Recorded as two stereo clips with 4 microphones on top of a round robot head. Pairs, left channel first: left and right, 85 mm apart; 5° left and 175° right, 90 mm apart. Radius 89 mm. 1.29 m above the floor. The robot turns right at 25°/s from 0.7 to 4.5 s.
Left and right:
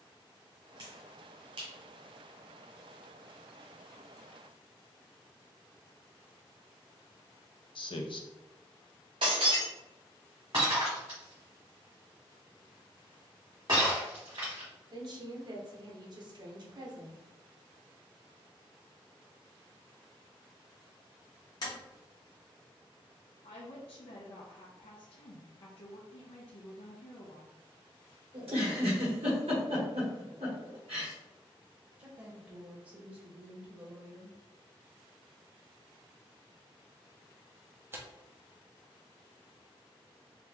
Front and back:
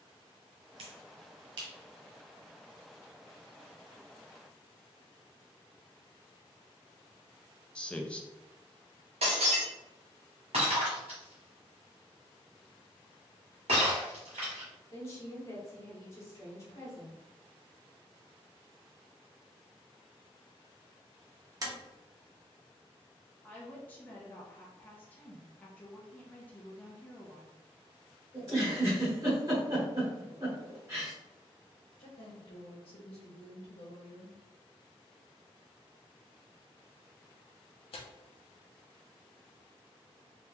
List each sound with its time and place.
0.8 s a finger snap: 150° right, 1.6 m; by 1.7 s 125° right, 1.6 m
7.8 s a man speaking: 85° left, 0.8 m
9.2 s breaking glass: 140° right, 0.7 m
10.5 s breaking glass: 150° right, 1.8 m
14.9 s a woman speaking: 55° right, 1.2 m
21.6 s tapping: 135° left, 1.1 m
23.4 s a woman speaking: 80° left, 0.8 m
28.3 s a giggle: 110° right, 1.3 m
32.0 s a woman speaking: 20° right, 1.0 m
37.9 s tearing paper: 25° right, 0.7 m